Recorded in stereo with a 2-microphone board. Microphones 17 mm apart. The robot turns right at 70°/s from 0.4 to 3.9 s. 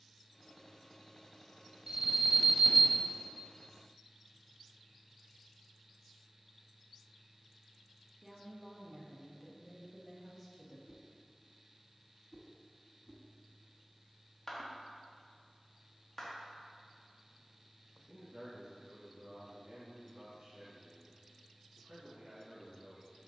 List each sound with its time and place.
1.9 s an alarm: 75° right, 1.6 m; by 3.1 s 10° left, 1.6 m
8.2 s a woman speaking: centre (ahead or behind), 1.3 m
10.9 s a whoosh: 45° left (ahead or behind), 1.1 m
14.5 s a clap: 20° left (ahead or behind), 1.6 m
18.1 s a man speaking: 55° right (ahead or behind), 1.9 m